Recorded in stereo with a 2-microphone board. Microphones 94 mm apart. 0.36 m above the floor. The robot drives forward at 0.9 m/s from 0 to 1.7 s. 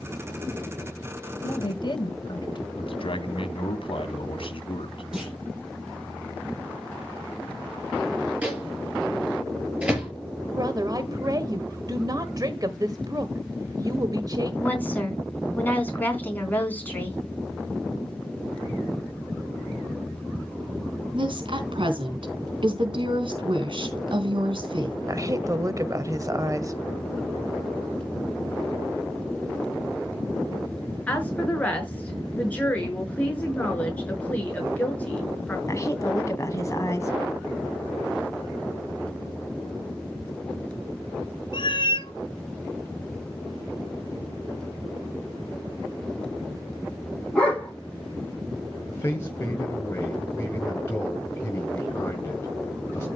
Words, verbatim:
Oh, they did. Okay. The dragon made no reply to the horse's words. Brother, I pray you, do not drink of this brook. You will be changed. Once, sir, when I was grafting a rose tree. This, at present, is the dearest wish of yours, Faith. I hate the look about his eyes. As for the rest, the jury will please acknowledge the plea of guilty from... I hate the look about his eyes. Face faded away, leaving a dull feeling behind it.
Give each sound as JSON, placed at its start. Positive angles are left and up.
{"t": 1.4, "sound": "a woman speaking", "side_deg": 55, "distance_m": 2.0}
{"t": 2.8, "sound": "a man speaking", "side_deg": 70, "distance_m": 2.0}
{"t": 5.1, "sound": "a clunk", "side_deg": -10, "distance_m": 7.5}
{"t": 8.4, "sound": "a microwave", "side_deg": -10, "distance_m": 6.0}
{"t": 10.5, "sound": "a woman speaking", "side_deg": -40, "distance_m": 1.4}
{"t": 14.6, "sound": "a woman speaking", "side_deg": 20, "distance_m": 4.0}
{"t": 21.1, "sound": "a woman speaking", "side_deg": -60, "distance_m": 3.5}
{"t": 25.1, "sound": "a woman speaking", "side_deg": -35, "distance_m": 1.3}
{"t": 31.1, "sound": "a woman speaking", "side_deg": 15, "distance_m": 6.0}
{"t": 35.7, "sound": "a woman speaking", "side_deg": 35, "distance_m": 2.5}
{"t": 41.5, "sound": "a cat meowing", "side_deg": 60, "distance_m": 0.9}
{"t": 47.4, "sound": "a dog barking", "side_deg": 15, "distance_m": 5.5}
{"t": 48.9, "sound": "a man speaking", "side_deg": 25, "distance_m": 1.7}